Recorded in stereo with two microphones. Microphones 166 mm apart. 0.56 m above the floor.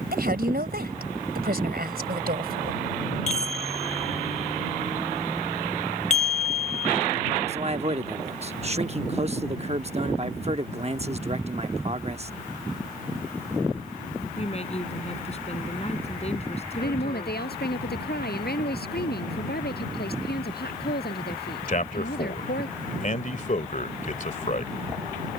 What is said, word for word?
And how do you know that? The prisoner asked with a doleful look. So I avoided their looks, shrinking close to the curbstone by furtive glances directing my progress. You might even have to spend the night in dangerous territory. But in a moment, they all sprang up with a cry and ran away screaming, for Barbek had placed pans of hot coals under their feet. Chapter four. Andy Foger gets a fright.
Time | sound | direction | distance
0.1 | a woman speaking | 70° right (ahead or behind) | ?
3.3 | a chime | 45° left (ahead or behind) | ?
7.5 | a man speaking | 40° right (ahead or behind) | ?
14.4 | a woman speaking | 40° left (ahead or behind) | ?
16.8 | a woman speaking | 75° left (ahead or behind) | ?
21.7 | a man speaking | 50° left (ahead or behind) | ?